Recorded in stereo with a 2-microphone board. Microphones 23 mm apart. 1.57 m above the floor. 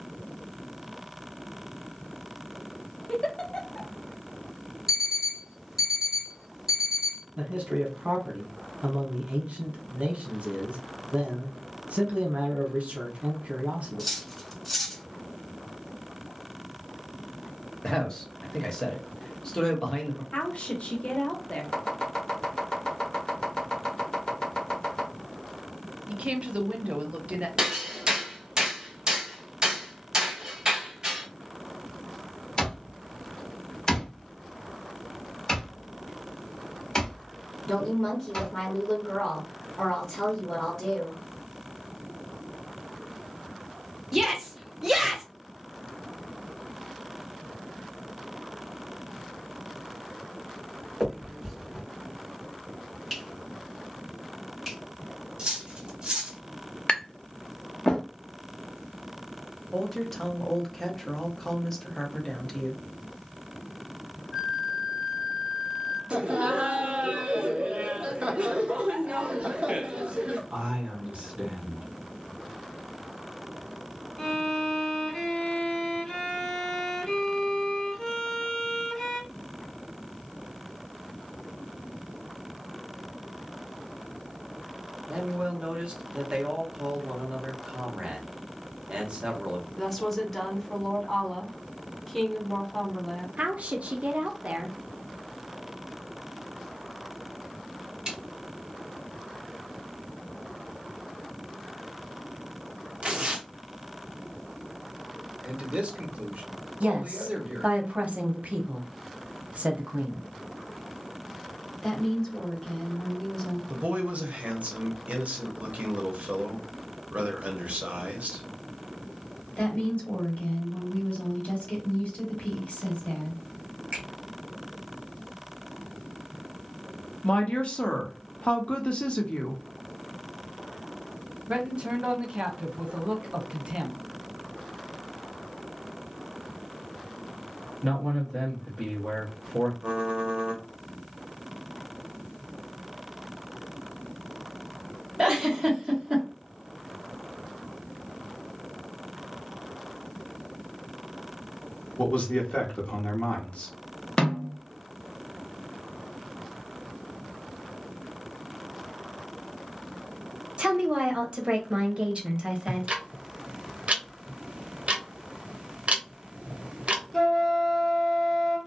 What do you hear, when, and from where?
3.1 s a giggle: 40° left (ahead or behind), 0.5 m
4.9 s an alarm clock: 10° right (ahead or behind), 1.9 m
7.4 s a man speaking: 80° right, 0.8 m
14.0 s cutlery clinking: 5° left (ahead or behind), 0.9 m
17.8 s a man speaking: 30° left (ahead or behind), 0.8 m
20.3 s a woman speaking: 55° left (ahead or behind), 0.7 m
21.7 s chopping: 35° left (ahead or behind), 1.0 m
26.1 s a woman speaking: 65° right (ahead or behind), 0.6 m
27.6 s hammering: 30° right (ahead or behind), 1.0 m
32.6 s an alarm clock: 30° left (ahead or behind), 1.1 m
37.6 s a woman speaking: 10° left (ahead or behind), 1.0 m
44.1 s a shout: 15° right (ahead or behind), 1.1 m
51.0 s a finger snap: 10° right (ahead or behind), 1.5 m
55.4 s cutlery clinking: 40° right (ahead or behind), 0.9 m
56.9 s tapping: 40° left (ahead or behind), 0.6 m
59.7 s a woman speaking: 15° left (ahead or behind), 0.7 m
64.3 s a flute: 20° right (ahead or behind), 1.9 m
66.1 s laughter: 55° right (ahead or behind), 0.5 m
70.5 s a man speaking: 60° right (ahead or behind), 0.7 m
74.2 s a violin: 25° left (ahead or behind), 1.1 m
85.1 s a man speaking: 45° right (ahead or behind), 0.9 m
89.8 s a woman speaking: 5° left (ahead or behind), 0.9 m
93.4 s a woman speaking: 75° right (ahead or behind), 0.5 m
98.1 s a snare drum: 25° right (ahead or behind), 1.7 m
103.0 s tearing paper: 55° right (ahead or behind), 0.7 m
105.4 s a man speaking: 60° right (ahead or behind), 0.9 m
106.8 s a woman speaking: 75° right (ahead or behind), 0.7 m
111.8 s a woman speaking: 20° left (ahead or behind), 1.0 m
113.7 s a man speaking: 80° right, 0.8 m
119.6 s a woman speaking: 75° left (ahead or behind), 1.2 m
123.9 s a finger snap: 65° right (ahead or behind), 1.3 m
127.2 s a woman speaking: 55° left (ahead or behind), 0.7 m
131.5 s a man speaking: 55° right (ahead or behind), 0.6 m
137.8 s a man speaking: 15° right (ahead or behind), 0.9 m
139.8 s typing on a keyboard: 75° right (ahead or behind), 0.6 m
145.2 s a giggle: 35° right (ahead or behind), 1.0 m
152.0 s a man speaking: 75° left (ahead or behind), 0.7 m
154.2 s a snare drum: 50° left (ahead or behind), 0.8 m
160.6 s a woman speaking: 50° right (ahead or behind), 0.7 m
162.7 s ticking: 65° right (ahead or behind), 0.5 m
167.1 s a flute: 25° left (ahead or behind), 0.8 m